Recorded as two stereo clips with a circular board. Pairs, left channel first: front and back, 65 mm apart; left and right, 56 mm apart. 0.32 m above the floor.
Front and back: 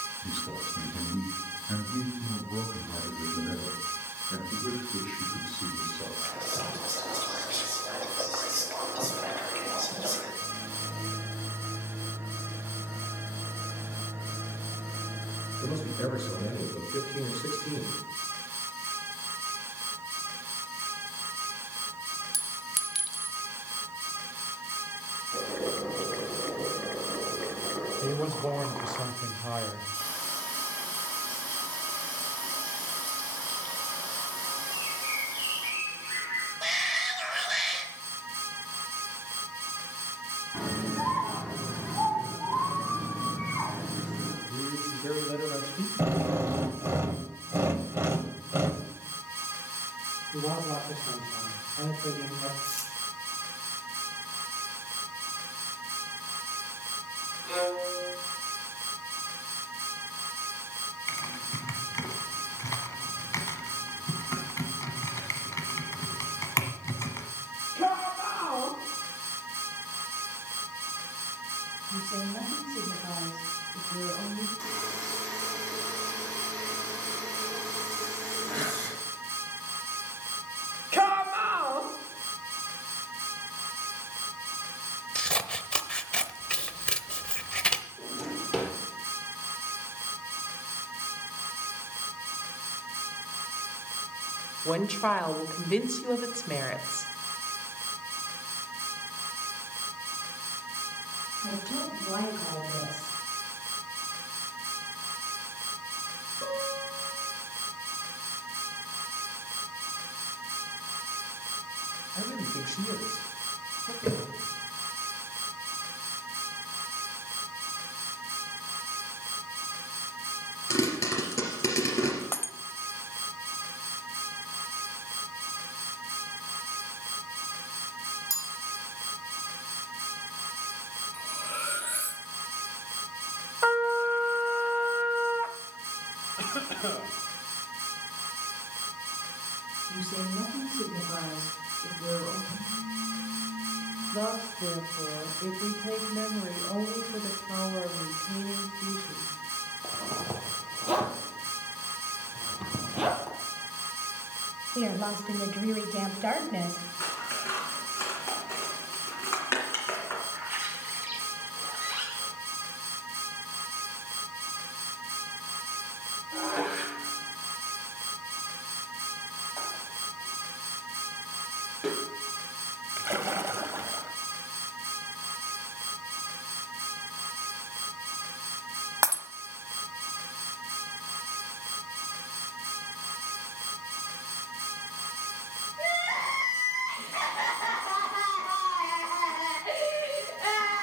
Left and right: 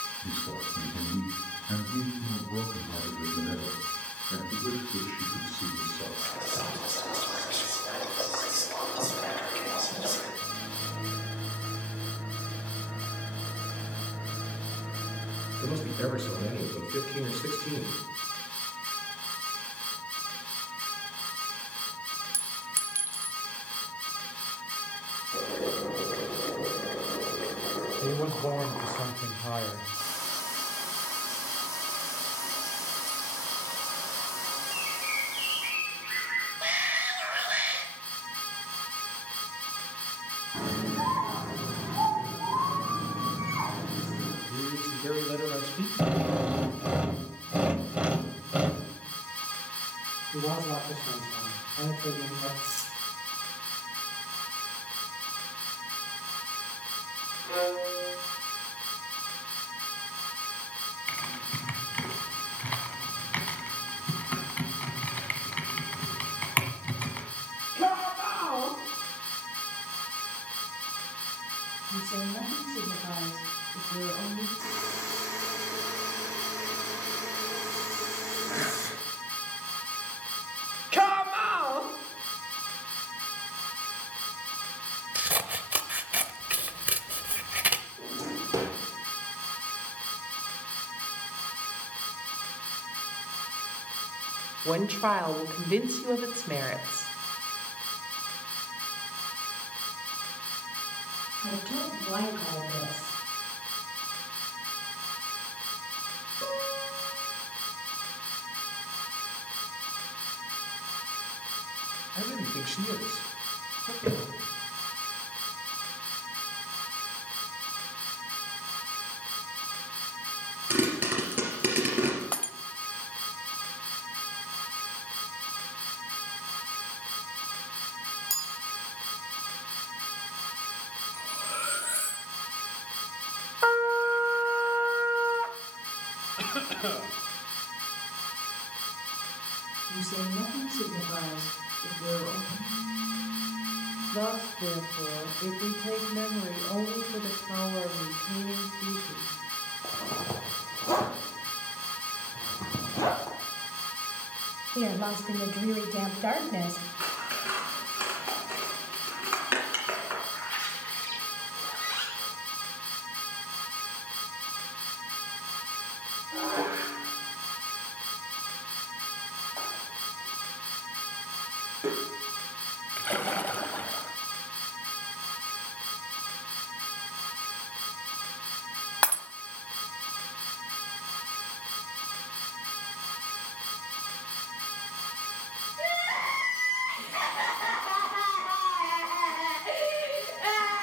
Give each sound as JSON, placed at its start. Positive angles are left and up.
{"t": 0.2, "sound": "a man speaking", "azimuth_deg": 90, "distance_m": 1.7}
{"t": 6.2, "sound": "whispering", "azimuth_deg": 125, "distance_m": 1.7}
{"t": 10.4, "sound": "a microwave", "azimuth_deg": -135, "distance_m": 1.3}
{"t": 15.6, "sound": "a man speaking", "azimuth_deg": 5, "distance_m": 4.0}
{"t": 22.3, "sound": "a clink", "azimuth_deg": -90, "distance_m": 1.4}
{"t": 25.3, "sound": "boiling", "azimuth_deg": 75, "distance_m": 2.5}
{"t": 28.0, "sound": "a man speaking", "azimuth_deg": 115, "distance_m": 1.3}
{"t": 29.9, "sound": "frying", "azimuth_deg": 60, "distance_m": 8.0}
{"t": 34.7, "sound": "a bird", "azimuth_deg": -10, "distance_m": 5.0}
{"t": 36.6, "sound": "a shout", "azimuth_deg": -95, "distance_m": 1.3}
{"t": 40.5, "sound": "a scream", "azimuth_deg": -70, "distance_m": 3.0}
{"t": 44.4, "sound": "a man speaking", "azimuth_deg": -5, "distance_m": 1.7}
{"t": 46.0, "sound": "a drill", "azimuth_deg": -150, "distance_m": 1.0}
{"t": 50.3, "sound": "a man speaking", "azimuth_deg": 65, "distance_m": 6.0}
{"t": 52.6, "sound": "crumpling", "azimuth_deg": 60, "distance_m": 5.0}
{"t": 57.4, "sound": "a violin", "azimuth_deg": 85, "distance_m": 3.0}
{"t": 61.1, "sound": "typing on a keyboard", "azimuth_deg": 30, "distance_m": 1.3}
{"t": 67.8, "sound": "a shout", "azimuth_deg": 40, "distance_m": 6.5}
{"t": 71.9, "sound": "a woman speaking", "azimuth_deg": -75, "distance_m": 2.0}
{"t": 74.6, "sound": "a buzzer", "azimuth_deg": 60, "distance_m": 6.0}
{"t": 80.9, "sound": "a shout", "azimuth_deg": -155, "distance_m": 1.4}
{"t": 85.2, "sound": "scissors", "azimuth_deg": -65, "distance_m": 0.7}
{"t": 88.0, "sound": "a drawer", "azimuth_deg": -85, "distance_m": 3.0}
{"t": 94.7, "sound": "a woman speaking", "azimuth_deg": -60, "distance_m": 0.9}
{"t": 101.4, "sound": "a woman speaking", "azimuth_deg": -25, "distance_m": 4.5}
{"t": 106.4, "sound": "a guitar", "azimuth_deg": 45, "distance_m": 4.0}
{"t": 112.2, "sound": "a man speaking", "azimuth_deg": -5, "distance_m": 1.7}
{"t": 114.0, "sound": "a thud", "azimuth_deg": -130, "distance_m": 1.8}
{"t": 120.7, "sound": "a pop", "azimuth_deg": -35, "distance_m": 3.0}
{"t": 122.3, "sound": "breaking glass", "azimuth_deg": 30, "distance_m": 0.7}
{"t": 128.3, "sound": "a bell", "azimuth_deg": 0, "distance_m": 2.0}
{"t": 131.1, "sound": "cutlery clinking", "azimuth_deg": 55, "distance_m": 2.0}
{"t": 133.6, "sound": "a trumpet", "azimuth_deg": -125, "distance_m": 1.4}
{"t": 136.4, "sound": "a cough", "azimuth_deg": 15, "distance_m": 1.4}
{"t": 139.9, "sound": "a woman speaking", "azimuth_deg": 115, "distance_m": 2.5}
{"t": 142.5, "sound": "a phone buzzing", "azimuth_deg": 5, "distance_m": 5.0}
{"t": 144.1, "sound": "a woman speaking", "azimuth_deg": 45, "distance_m": 1.0}
{"t": 149.8, "sound": "a zipper", "azimuth_deg": 105, "distance_m": 2.5}
{"t": 154.8, "sound": "a woman speaking", "azimuth_deg": -115, "distance_m": 1.5}
{"t": 157.0, "sound": "scissors", "azimuth_deg": -45, "distance_m": 2.5}
{"t": 160.3, "sound": "a bird", "azimuth_deg": 115, "distance_m": 3.0}
{"t": 166.3, "sound": "dishes clattering", "azimuth_deg": -95, "distance_m": 1.4}
{"t": 173.0, "sound": "a splash", "azimuth_deg": 140, "distance_m": 0.5}
{"t": 179.0, "sound": "breaking glass", "azimuth_deg": 150, "distance_m": 1.0}
{"t": 185.8, "sound": "crying", "azimuth_deg": 40, "distance_m": 6.0}